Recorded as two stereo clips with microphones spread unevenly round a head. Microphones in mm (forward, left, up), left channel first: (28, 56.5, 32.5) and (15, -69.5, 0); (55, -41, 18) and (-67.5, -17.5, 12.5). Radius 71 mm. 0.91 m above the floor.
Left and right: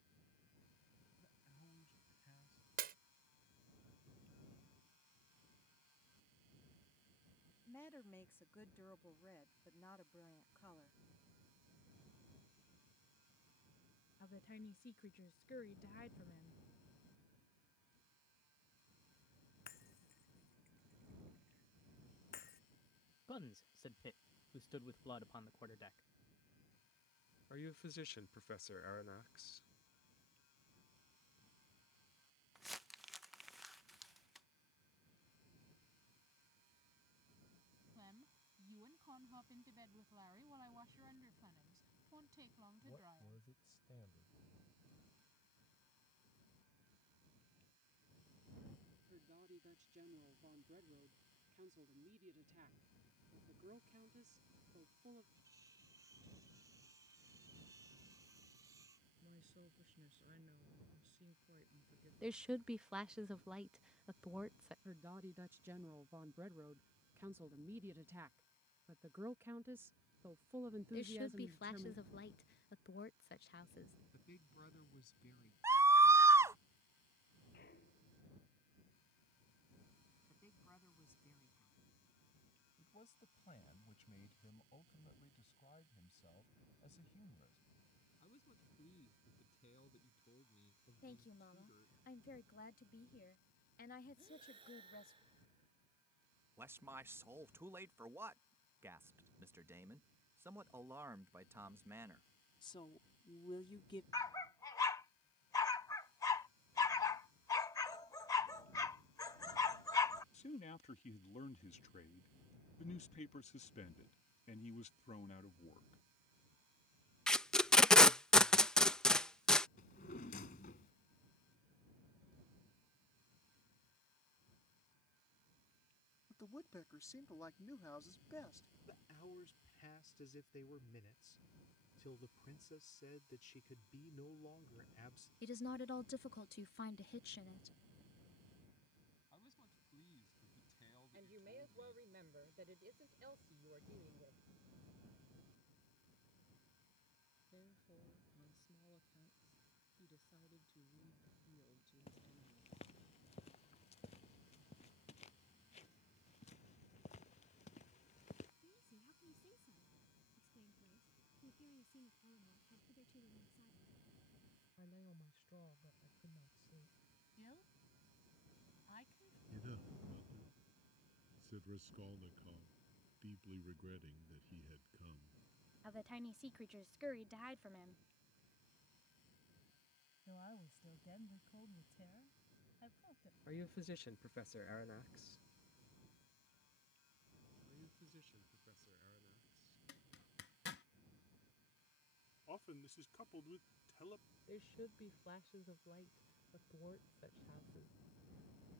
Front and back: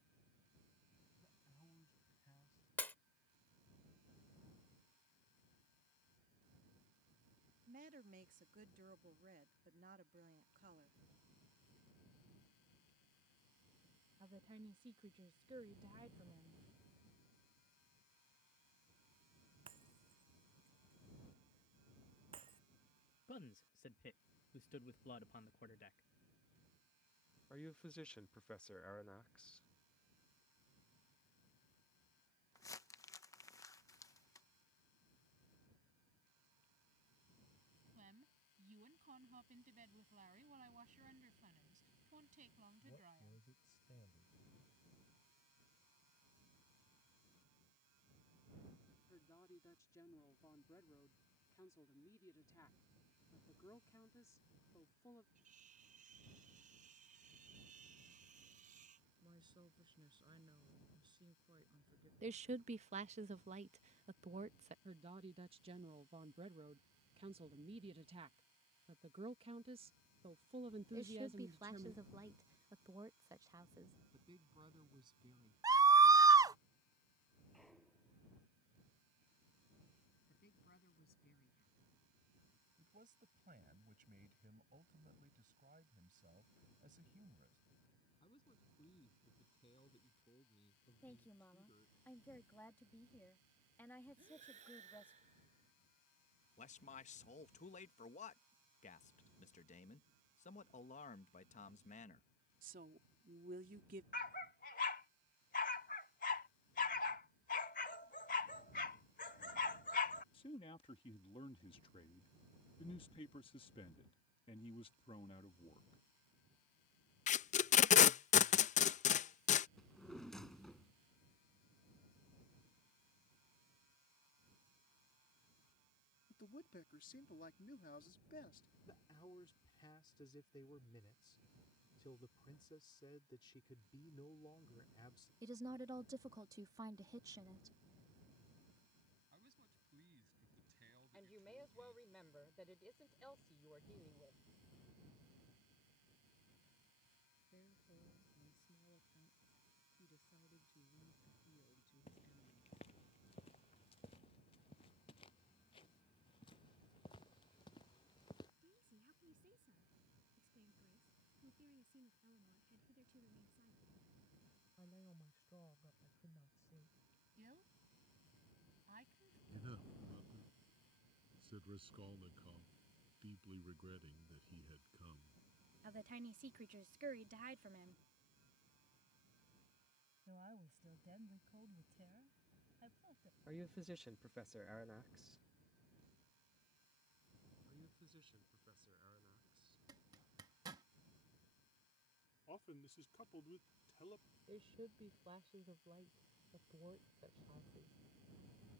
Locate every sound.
1.2 s a man speaking: 60° left
2.8 s breaking glass: 85° right
7.7 s a woman speaking: 165° left
14.2 s a woman speaking: 115° left
19.7 s breaking glass: 110° left
23.3 s a man speaking: 20° left
27.5 s a man speaking: 75° left
32.5 s crumpling: 40° right
38.0 s a woman speaking: 165° right
42.8 s a man speaking: 25° left
49.1 s a woman speaking: 75° right
55.4 s cutlery clinking: 165° right
59.2 s a woman speaking: 135° right
62.2 s a woman speaking: 170° right
64.8 s a woman speaking: 160° right
70.9 s a woman speaking: 100° left
74.1 s a woman speaking: 105° left
75.6 s a scream: 140° right
77.5 s a clunk: 80° left
80.3 s a woman speaking: 10° left
82.8 s a man speaking: 130° left
88.2 s a man speaking: 50° left
91.0 s a woman speaking: 70° left
94.2 s breathing: 160° right
96.6 s a man speaking: 35° right
102.6 s a woman speaking: 145° left
104.1 s a dog barking: 25° left
110.3 s a man speaking: 45° left
117.3 s tape being pulled: 10° right
119.8 s a drawer: 75° left
126.3 s a man speaking: 10° left
128.8 s a man speaking: 50° left
135.4 s a woman speaking: 105° left
139.3 s a man speaking: 145° left
141.1 s a woman speaking: 95° right
147.5 s a woman speaking: 25° left
152.1 s footsteps: 40° left; by 158.5 s 55° left
158.6 s a woman speaking: 130° left
164.8 s a woman speaking: 60° left
167.4 s a woman speaking: 130° left
169.5 s a man speaking: 140° right
175.8 s a woman speaking: straight behind
180.3 s a woman speaking: 125° left
183.5 s a man speaking: 85° left
187.7 s a man speaking: 140° right
189.9 s a zipper: 105° left
192.5 s a man speaking: 40° left
194.5 s a woman speaking: 115° left